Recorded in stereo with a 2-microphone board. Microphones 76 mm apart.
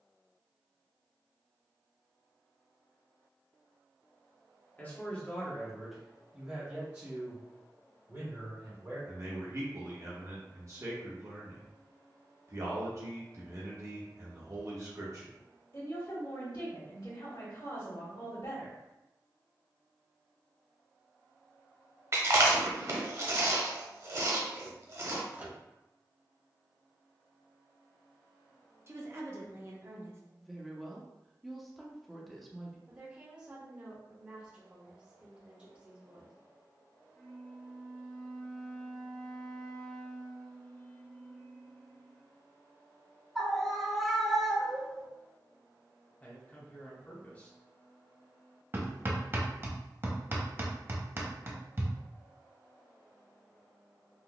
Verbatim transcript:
As for his daughter, Edward, you have yet to win her and wear. And they were equally eminent in sacred learning, theology, divinity, and the Holy Scripture. Then you'll feel more indignant and can help my cause along all the better. She was evidently in earnest. Very well. You'll start for this, my dear. But there came a sudden note of masterfulness into the gypsy's voice. I have come here on purpose.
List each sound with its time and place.
4.8 s a man speaking: 25° left (ahead or behind), 1.1 m; by 9.0 s 45° right (ahead or behind), 1.9 m
9.1 s a man speaking: 45° right (ahead or behind), 0.9 m
15.7 s a woman speaking: 55° left (ahead or behind), 1.5 m
22.1 s chewing: 40° right (ahead or behind), 0.8 m
25.3 s a microwave: 20° right (ahead or behind), 0.5 m
28.9 s a woman speaking: 35° right (ahead or behind), 0.7 m
30.4 s a woman speaking: centre (ahead or behind), 0.6 m
32.9 s a woman speaking: 25° right (ahead or behind), 1.2 m
37.1 s a flute: 20° left (ahead or behind), 1.0 m
43.4 s a scream: 5° left (ahead or behind), 0.7 m
46.2 s a man speaking: 20° left (ahead or behind), 1.0 m
48.7 s hammering: 35° right (ahead or behind), 0.7 m